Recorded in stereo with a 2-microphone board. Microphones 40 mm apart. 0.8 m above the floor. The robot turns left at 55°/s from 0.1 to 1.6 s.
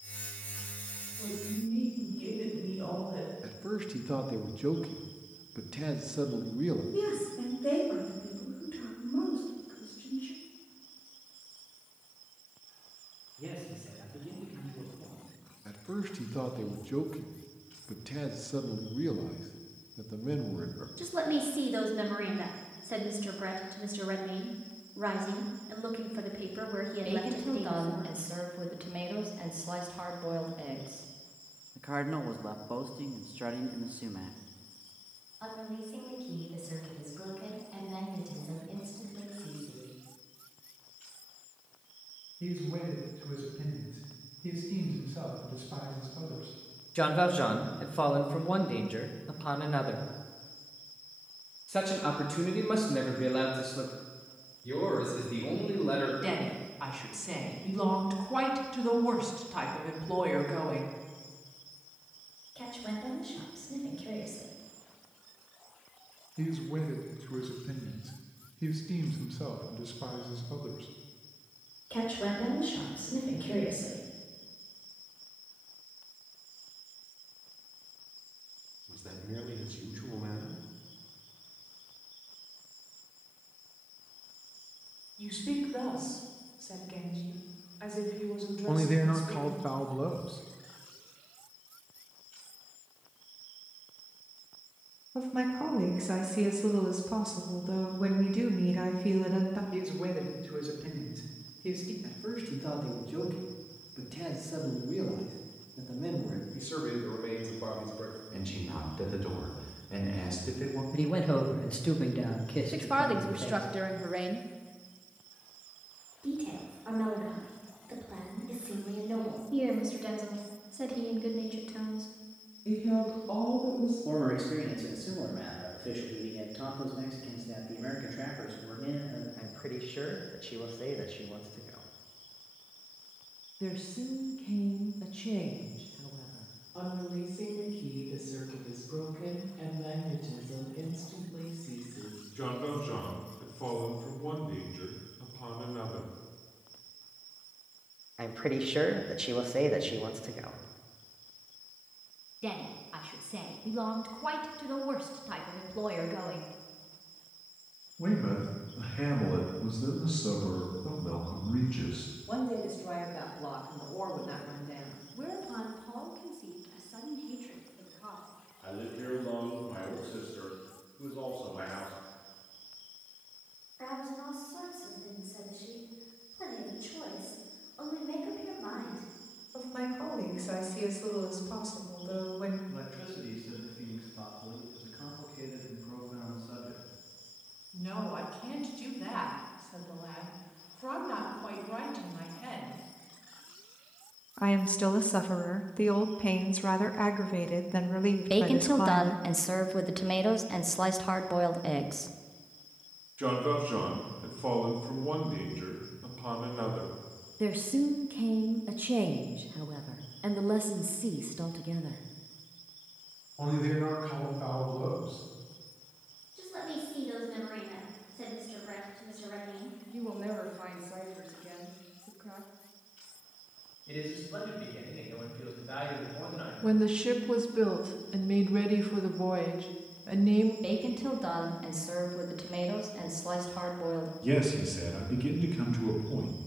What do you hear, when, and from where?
1.2 s a woman speaking: 15° right (ahead or behind), 3 m; by 3.3 s 5° left (ahead or behind), 3 m
3.4 s a man speaking: 20° right (ahead or behind), 0.7 m
6.9 s a woman speaking: 70° left (ahead or behind), 4 m
13.4 s a man speaking: 40° right (ahead or behind), 1.6 m
15.7 s a man speaking: centre (ahead or behind), 0.7 m
21.0 s a woman speaking: 70° right (ahead or behind), 1.2 m
27.1 s a woman speaking: 40° right (ahead or behind), 1.1 m
31.8 s a man speaking: 45° right (ahead or behind), 0.6 m
35.4 s a woman speaking: 15° right (ahead or behind), 4.5 m
42.4 s a man speaking: 60° right (ahead or behind), 4 m
47.0 s a man speaking: 30° left (ahead or behind), 0.8 m
51.7 s a man speaking: 10° left (ahead or behind), 0.8 m
54.6 s a man speaking: 60° left (ahead or behind), 3.5 m
56.2 s a woman speaking: 5° right (ahead or behind), 1.6 m
62.5 s a woman speaking: 15° left (ahead or behind), 3 m
66.4 s a man speaking: 10° right (ahead or behind), 0.9 m
71.9 s a woman speaking: 50° left (ahead or behind), 3.5 m
78.9 s a man speaking: 40° right (ahead or behind), 1.5 m
85.2 s a woman speaking: 20° left (ahead or behind), 3 m
88.7 s a man speaking: 10° left (ahead or behind), 0.6 m
95.2 s a woman speaking: 15° right (ahead or behind), 0.8 m
99.7 s a man speaking: 25° right (ahead or behind), 2 m
102.0 s a man speaking: centre (ahead or behind), 1.9 m
106.5 s a man speaking: 75° left (ahead or behind), 2.5 m
108.3 s a man speaking: 20° left (ahead or behind), 2 m
110.9 s a man speaking: 30° left (ahead or behind), 0.9 m
112.7 s a woman speaking: 20° right (ahead or behind), 0.7 m
116.2 s a woman speaking: 30° right (ahead or behind), 3 m
119.5 s a woman speaking: 25° right (ahead or behind), 1.9 m
122.7 s a woman speaking: 60° left (ahead or behind), 1.7 m
124.0 s a man speaking: centre (ahead or behind), 1.1 m
129.4 s a man speaking: 20° left (ahead or behind), 0.8 m
133.6 s a woman speaking: 25° left (ahead or behind), 0.8 m
136.7 s a woman speaking: 5° left (ahead or behind), 3 m
142.3 s a man speaking: 50° left (ahead or behind), 2.5 m
148.2 s a man speaking: 15° right (ahead or behind), 0.8 m
152.4 s a woman speaking: 30° right (ahead or behind), 1.1 m
158.0 s a man speaking: 25° left (ahead or behind), 1.2 m
162.3 s a woman speaking: 55° left (ahead or behind), 2 m
165.1 s a woman speaking: 10° right (ahead or behind), 1.8 m
168.6 s a man speaking: 60° left (ahead or behind), 3.5 m
173.8 s a woman speaking: 80° left, 4 m
179.5 s a woman speaking: 5° left (ahead or behind), 3 m
182.7 s a man speaking: 15° right (ahead or behind), 2.5 m
187.7 s a woman speaking: 25° left (ahead or behind), 3 m
194.4 s a woman speaking: 35° left (ahead or behind), 0.5 m
198.3 s a woman speaking: 5° left (ahead or behind), 0.5 m
203.2 s a man speaking: 45° right (ahead or behind), 1.4 m
207.4 s a woman speaking: 55° right (ahead or behind), 0.6 m
213.4 s a man speaking: 25° left (ahead or behind), 4 m
216.3 s a woman speaking: 5° left (ahead or behind), 2.5 m
219.9 s a woman speaking: 35° right (ahead or behind), 1.2 m
223.9 s a man speaking: 45° left (ahead or behind), 3 m
226.6 s a woman speaking: 20° right (ahead or behind), 0.8 m
230.6 s a woman speaking: 20° right (ahead or behind), 1.3 m
234.2 s a man speaking: centre (ahead or behind), 1.8 m